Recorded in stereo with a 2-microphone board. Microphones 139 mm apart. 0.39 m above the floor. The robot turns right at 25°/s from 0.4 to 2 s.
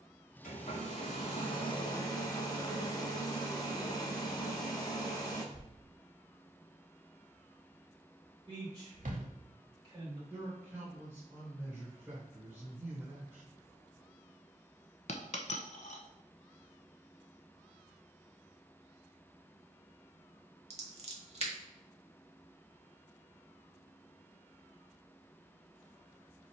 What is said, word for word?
Each can... There are countless unmeasured factors in human action.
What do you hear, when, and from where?
0.4 s a hair dryer: 115° left, 0.9 m; by 5.4 s 155° left, 0.9 m
5.5 s a thud: 65° right (ahead or behind), 0.9 m
8.5 s a man speaking: 30° right (ahead or behind), 1.9 m
10.3 s a man speaking: 15° right (ahead or behind), 1.2 m
15.1 s a dropped coin: 55° left (ahead or behind), 0.5 m
20.7 s scissors: 50° right (ahead or behind), 0.9 m